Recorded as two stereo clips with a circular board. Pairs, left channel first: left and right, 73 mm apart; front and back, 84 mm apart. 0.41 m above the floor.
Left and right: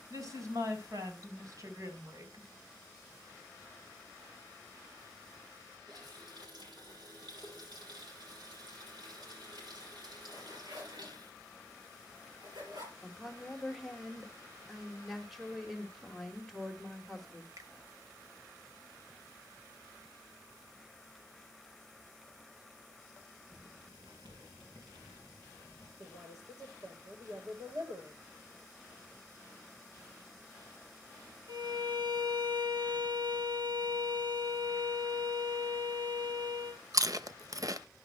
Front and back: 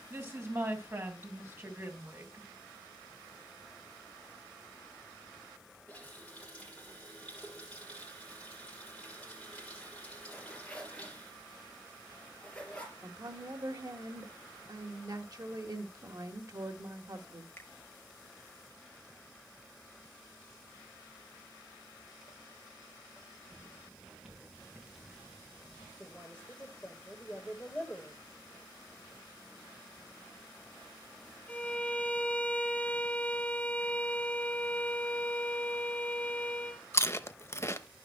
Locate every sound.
0.1 s a woman speaking: 120° right, 3.5 m
5.9 s a running tap: 75° right, 10 m
10.3 s a zipper: 75° right, 4 m
13.0 s a woman speaking: 175° left, 1.4 m
17.6 s a finger snap: 55° right, 1.4 m
23.5 s footsteps: 95° right, 3 m
26.0 s a woman speaking: 80° right, 10 m
31.5 s a violin: 75° right, 1.3 m
36.9 s chewing: 55° right, 0.6 m